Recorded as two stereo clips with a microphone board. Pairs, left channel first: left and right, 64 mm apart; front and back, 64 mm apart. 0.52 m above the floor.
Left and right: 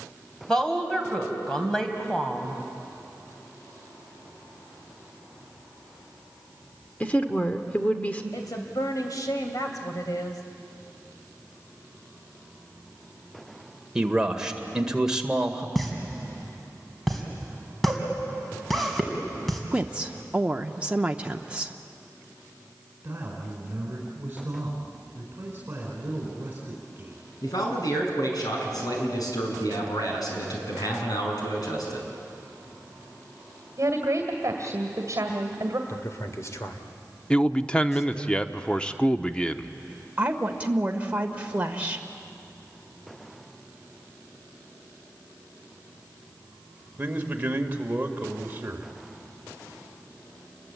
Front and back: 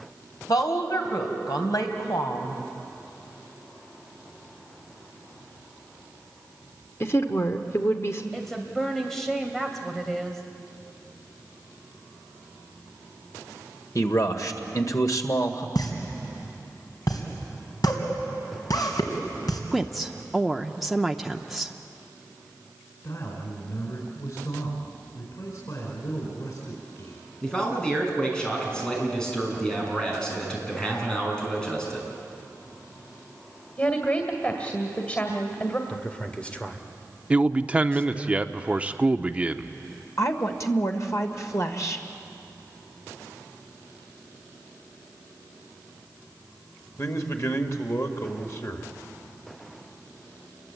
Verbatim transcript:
Boulder Brook on Lake Quam. If it were, it would be... It's a burning shame, that's what it is. He rushed into a small... Quints, or semi-tenths. Dial he remembered was gone, replaced by a little rusted key. He found that the earthquake shock had slightly disturbed the apparatus, and it took them half an hour to adjust it. He had a great affection for chatting and... Doctor Frank is trying. It will be ten minutes yet before school begins. I want to mortify the flesh. Things beginning to look a little serious.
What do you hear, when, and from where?
0.5 s a woman speaking: 10° left, 3 m
7.0 s a woman speaking: 30° left, 1.1 m
8.3 s a woman speaking: 85° left, 3 m
13.9 s a man speaking: 15° right, 1.9 m
15.8 s a pop: straight ahead, 3.5 m
19.7 s a woman speaking: 95° right, 0.7 m
23.0 s a man speaking: 30° right, 4.5 m
27.4 s a man speaking: 80° left, 6 m
33.8 s a woman speaking: 55° right, 1.9 m
35.9 s a man speaking: 70° left, 2 m
37.3 s a man speaking: 145° left, 0.7 m
40.2 s a woman speaking: 25° right, 1.5 m
47.0 s a man speaking: 30° right, 2.0 m